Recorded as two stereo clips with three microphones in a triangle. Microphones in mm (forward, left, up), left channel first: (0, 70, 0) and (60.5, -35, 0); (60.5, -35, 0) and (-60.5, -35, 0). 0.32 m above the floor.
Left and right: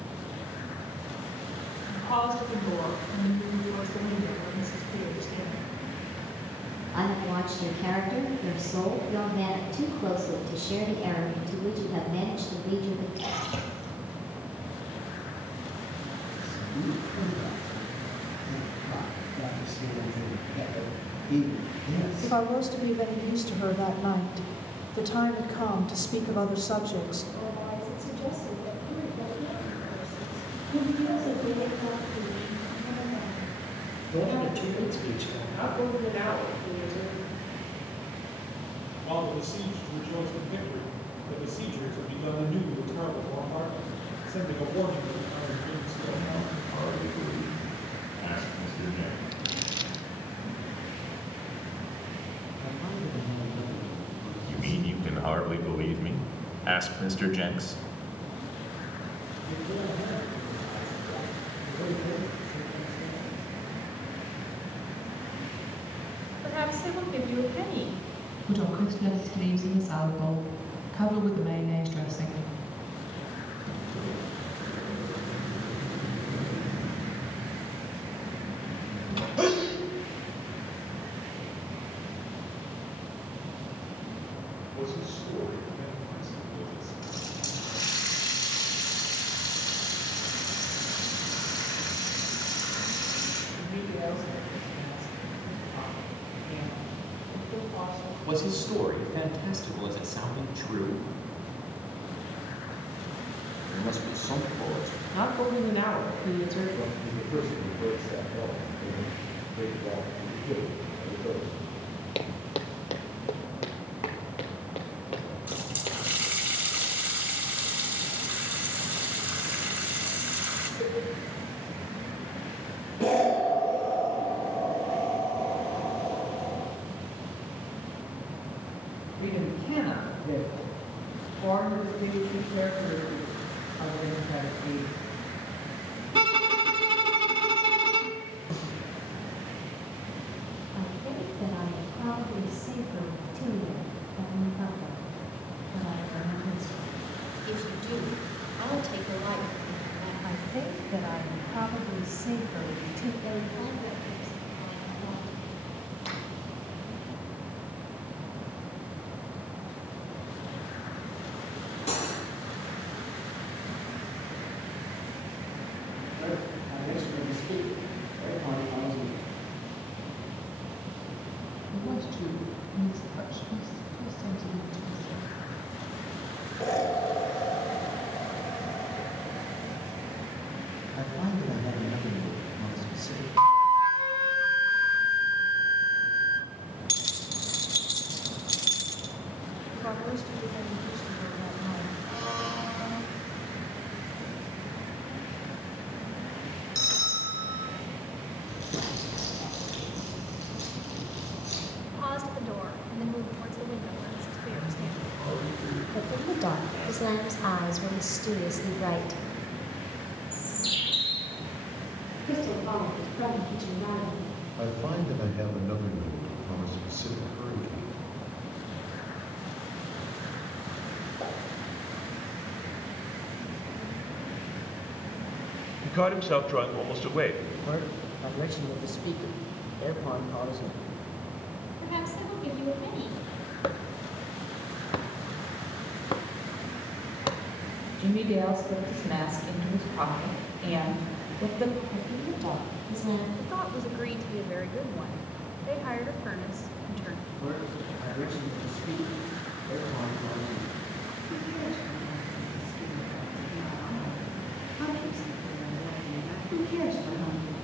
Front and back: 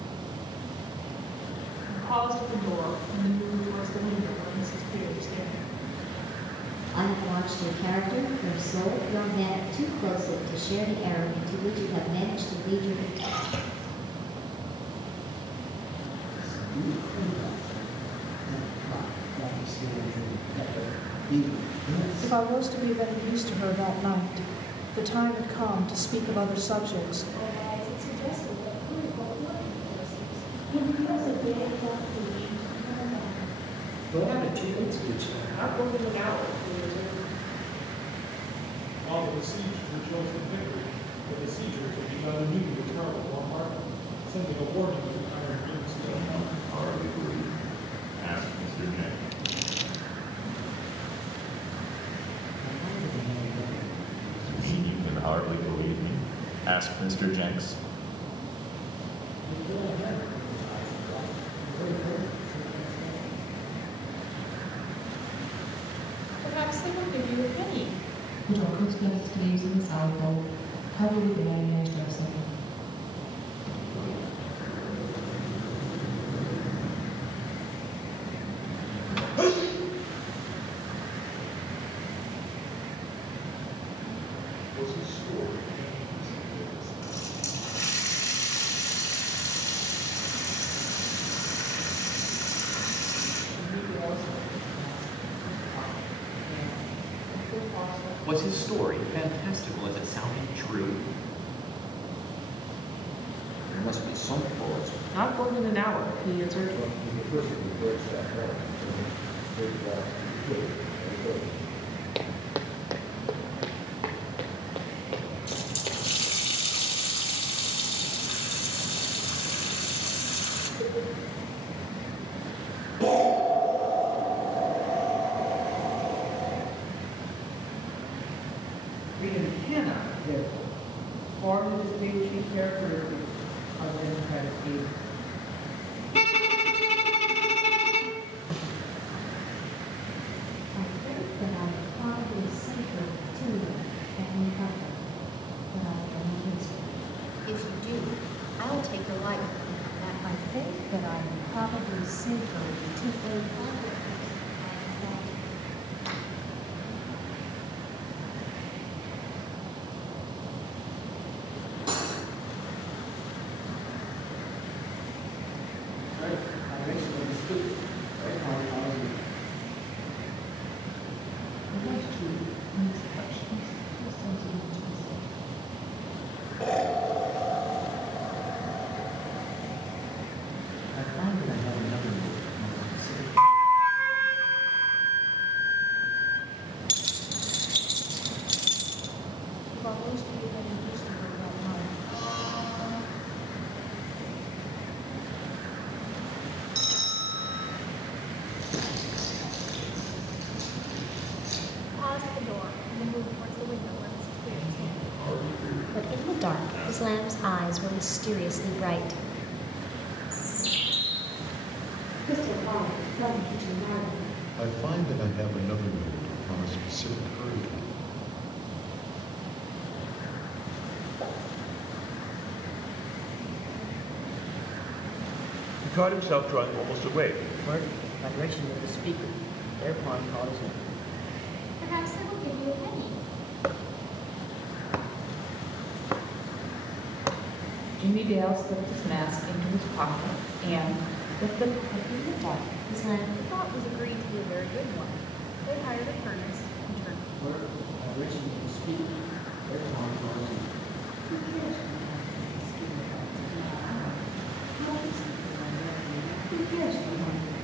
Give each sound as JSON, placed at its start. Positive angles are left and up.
{"t": 1.9, "sound": "a woman speaking", "azimuth_deg": 145, "distance_m": 2.5}
{"t": 6.9, "sound": "a woman speaking", "azimuth_deg": -145, "distance_m": 3.0}
{"t": 13.2, "sound": "a splash", "azimuth_deg": 145, "distance_m": 3.0}
{"t": 16.3, "sound": "a man speaking", "azimuth_deg": 125, "distance_m": 6.5}
{"t": 22.2, "sound": "a woman speaking", "azimuth_deg": 155, "distance_m": 1.3}
{"t": 27.3, "sound": "a woman speaking", "azimuth_deg": 120, "distance_m": 3.0}
{"t": 30.7, "sound": "a woman speaking", "azimuth_deg": 130, "distance_m": 6.5}
{"t": 34.1, "sound": "a man speaking", "azimuth_deg": 115, "distance_m": 3.5}
{"t": 35.5, "sound": "a woman speaking", "azimuth_deg": -175, "distance_m": 5.0}
{"t": 39.0, "sound": "a man speaking", "azimuth_deg": 140, "distance_m": 5.5}
{"t": 45.9, "sound": "a man speaking", "azimuth_deg": 120, "distance_m": 2.0}
{"t": 49.3, "sound": "crumpling", "azimuth_deg": -15, "distance_m": 0.6}
{"t": 52.6, "sound": "a man speaking", "azimuth_deg": -170, "distance_m": 3.0}
{"t": 54.5, "sound": "a man speaking", "azimuth_deg": -150, "distance_m": 1.4}
{"t": 59.5, "sound": "a man speaking", "azimuth_deg": 155, "distance_m": 6.5}
{"t": 66.4, "sound": "a woman speaking", "azimuth_deg": 5, "distance_m": 1.5}
{"t": 68.5, "sound": "a woman speaking", "azimuth_deg": 35, "distance_m": 3.0}
{"t": 73.7, "sound": "a sliding door", "azimuth_deg": -95, "distance_m": 2.0}
{"t": 79.4, "sound": "a sneeze", "azimuth_deg": 5, "distance_m": 1.4}
{"t": 84.7, "sound": "a man speaking", "azimuth_deg": 180, "distance_m": 5.0}
{"t": 87.0, "sound": "a running tap", "azimuth_deg": 65, "distance_m": 2.5}
{"t": 93.5, "sound": "a woman speaking", "azimuth_deg": 130, "distance_m": 5.0}
{"t": 98.2, "sound": "a man speaking", "azimuth_deg": -100, "distance_m": 2.5}
{"t": 103.7, "sound": "a man speaking", "azimuth_deg": 55, "distance_m": 2.0}
{"t": 105.1, "sound": "a woman speaking", "azimuth_deg": 95, "distance_m": 2.0}
{"t": 106.7, "sound": "a man speaking", "azimuth_deg": -175, "distance_m": 3.0}
{"t": 112.2, "sound": "footsteps", "azimuth_deg": 90, "distance_m": 0.6}
{"t": 115.5, "sound": "a running tap", "azimuth_deg": 10, "distance_m": 1.1}
{"t": 120.8, "sound": "a cowbell", "azimuth_deg": 145, "distance_m": 1.1}
{"t": 123.0, "sound": "an explosion", "azimuth_deg": -170, "distance_m": 4.0}
{"t": 129.2, "sound": "a man speaking", "azimuth_deg": 155, "distance_m": 2.5}
{"t": 136.2, "sound": "a violin", "azimuth_deg": -20, "distance_m": 0.8}
{"t": 138.5, "sound": "a snare drum", "azimuth_deg": 100, "distance_m": 1.6}
{"t": 140.8, "sound": "a woman speaking", "azimuth_deg": -145, "distance_m": 2.0}
{"t": 147.4, "sound": "a woman speaking", "azimuth_deg": -65, "distance_m": 1.4}
{"t": 150.2, "sound": "a woman speaking", "azimuth_deg": -125, "distance_m": 1.5}
{"t": 153.2, "sound": "a woman speaking", "azimuth_deg": 140, "distance_m": 2.5}
{"t": 156.1, "sound": "a finger snap", "azimuth_deg": 150, "distance_m": 5.5}
{"t": 161.9, "sound": "cutlery clinking", "azimuth_deg": 135, "distance_m": 2.0}
{"t": 166.1, "sound": "a man speaking", "azimuth_deg": -105, "distance_m": 2.0}
{"t": 171.7, "sound": "a woman speaking", "azimuth_deg": 75, "distance_m": 2.0}
{"t": 176.6, "sound": "an explosion", "azimuth_deg": 75, "distance_m": 0.7}
{"t": 181.0, "sound": "a man speaking", "azimuth_deg": 70, "distance_m": 2.0}
{"t": 183.4, "sound": "a flute", "azimuth_deg": -110, "distance_m": 0.5}
{"t": 186.9, "sound": "keys jangling", "azimuth_deg": 155, "distance_m": 0.8}
{"t": 189.7, "sound": "a woman speaking", "azimuth_deg": 35, "distance_m": 1.5}
{"t": 192.0, "sound": "a blender", "azimuth_deg": 40, "distance_m": 2.5}
{"t": 196.8, "sound": "a bell", "azimuth_deg": 180, "distance_m": 3.5}
{"t": 198.5, "sound": "crumpling", "azimuth_deg": 115, "distance_m": 5.0}
{"t": 201.8, "sound": "a woman speaking", "azimuth_deg": -140, "distance_m": 1.2}
{"t": 204.3, "sound": "a man speaking", "azimuth_deg": 125, "distance_m": 5.5}
{"t": 205.9, "sound": "a woman speaking", "azimuth_deg": 95, "distance_m": 1.3}
{"t": 210.3, "sound": "a bird", "azimuth_deg": 160, "distance_m": 3.5}
{"t": 212.3, "sound": "a woman speaking", "azimuth_deg": 170, "distance_m": 4.5}
{"t": 214.6, "sound": "a man speaking", "azimuth_deg": -90, "distance_m": 1.6}
{"t": 221.2, "sound": "a pop", "azimuth_deg": 165, "distance_m": 5.5}
{"t": 225.8, "sound": "a man speaking", "azimuth_deg": -175, "distance_m": 1.0}
{"t": 227.5, "sound": "a man speaking", "azimuth_deg": 110, "distance_m": 1.2}
{"t": 231.8, "sound": "a woman speaking", "azimuth_deg": 120, "distance_m": 2.0}
{"t": 233.6, "sound": "chopping", "azimuth_deg": 125, "distance_m": 0.5}
{"t": 238.0, "sound": "a woman speaking", "azimuth_deg": -120, "distance_m": 1.5}
{"t": 241.9, "sound": "a woman speaking", "azimuth_deg": -95, "distance_m": 2.5}
{"t": 243.4, "sound": "a woman speaking", "azimuth_deg": 30, "distance_m": 1.0}
{"t": 247.3, "sound": "a man speaking", "azimuth_deg": -155, "distance_m": 3.0}
{"t": 251.3, "sound": "a woman speaking", "azimuth_deg": -160, "distance_m": 4.0}
{"t": 256.5, "sound": "a woman speaking", "azimuth_deg": -150, "distance_m": 2.5}